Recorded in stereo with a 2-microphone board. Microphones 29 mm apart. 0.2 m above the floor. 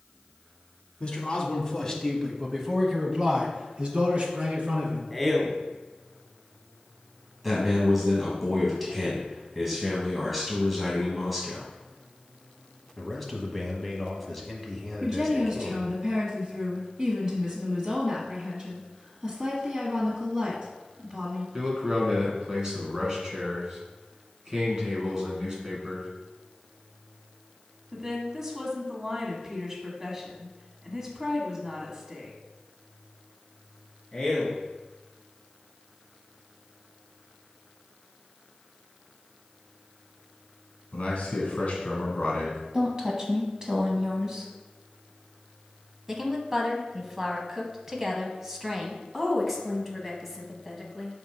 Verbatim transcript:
Mister Osborne flushed deeply, but before he could reply, his daughter sprang in front of him. Ew. That man was then a boy of ten. His family are still residing in Moscow. The rest of the band made off as empty-handed. Eugenia's tone apparently threw, even to Miss Miller's own apprehension, a slightly ironical light upon me. We looked around at a place of rush chairs, cane tables, and newspapers. But then this wasn't the line of Peter's profession, and his pride was not at stake. Ew. When I see a fresh drummer brought in. Don't touch me till I'm yours. Thickened with butter and flour cooked together, strained. Oh, exclaimed Rebecca sympathetically.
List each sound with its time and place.
1.0 s a man speaking: 35° left (ahead or behind), 1.1 m; by 5.0 s 55° right (ahead or behind), 1.7 m
5.1 s a man speaking: 5° right (ahead or behind), 1.2 m
7.4 s a man speaking: 5° right (ahead or behind), 1.3 m
13.0 s a man speaking: 5° left (ahead or behind), 1.2 m
15.0 s a woman speaking: 25° right (ahead or behind), 1.2 m
21.5 s a man speaking: 25° right (ahead or behind), 2.5 m
27.9 s a woman speaking: 20° right (ahead or behind), 1.5 m
34.1 s a man speaking: 15° left (ahead or behind), 2 m
40.9 s a man speaking: 50° left (ahead or behind), 1.8 m
42.7 s a woman speaking: 25° right (ahead or behind), 1.3 m
46.1 s a woman speaking: 15° right (ahead or behind), 1.0 m
49.1 s a woman speaking: centre (ahead or behind), 1.4 m